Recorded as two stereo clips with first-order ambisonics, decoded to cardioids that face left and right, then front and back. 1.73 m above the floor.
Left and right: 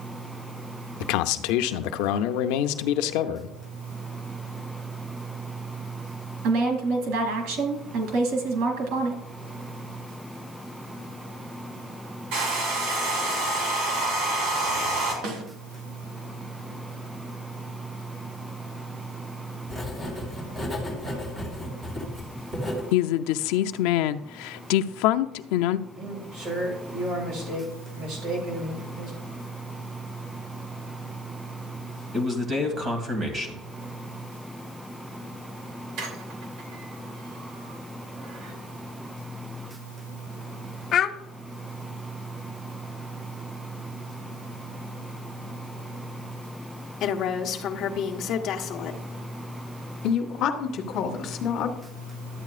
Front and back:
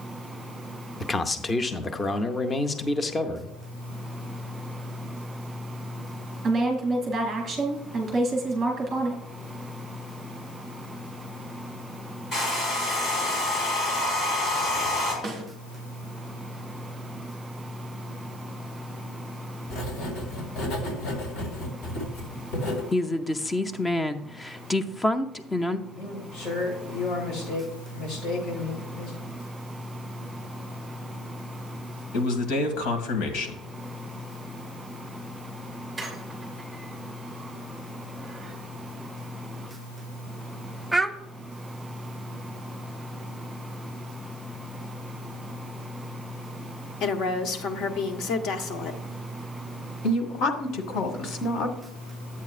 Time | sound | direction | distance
1.0 | a man speaking | 75° left | 0.7 m
6.4 | a woman speaking | 110° right | 2.5 m
12.3 | a hair dryer | 65° right | 4 m
15.2 | a snare drum | 110° right | 1.6 m
19.7 | writing | 15° right | 3.5 m
22.9 | a woman speaking | 80° left | 0.5 m
25.9 | a man speaking | 50° right | 6 m
32.1 | a man speaking | 20° right | 2 m
36.0 | a squeak | 95° right | 2.5 m
40.9 | a child speaking | 95° left | 0.6 m
47.0 | a woman speaking | 40° left | 1.1 m
50.0 | a woman speaking | 45° left | 1.4 m